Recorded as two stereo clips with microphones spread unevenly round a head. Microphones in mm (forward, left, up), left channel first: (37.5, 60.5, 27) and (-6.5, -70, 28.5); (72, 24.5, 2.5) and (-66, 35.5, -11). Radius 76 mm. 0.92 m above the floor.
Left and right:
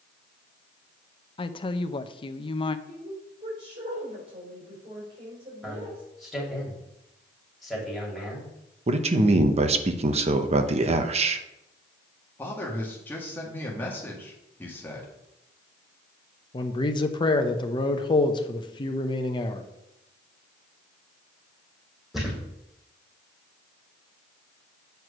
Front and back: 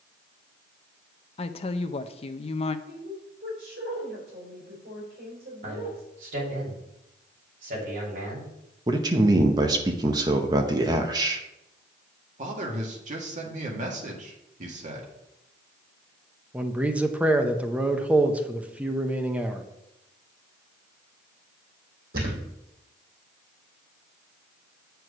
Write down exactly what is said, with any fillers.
I tell you what, Hugh, you might You would surely have told me before it came to Um, this. step in, said the young man. What did you mean by speaking so about the ash? One breathes a prayer that the road holds for the few remaining hours.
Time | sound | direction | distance
1.4 | a woman speaking | 30° left | 0.6 m
2.9 | a woman speaking | 155° right | 4 m
5.6 | a man speaking | 160° left | 3 m
8.9 | a man speaking | 130° right | 0.8 m
12.4 | a man speaking | 145° left | 1.7 m
16.5 | a man speaking | 105° left | 0.8 m
22.1 | a thud | 165° left | 3 m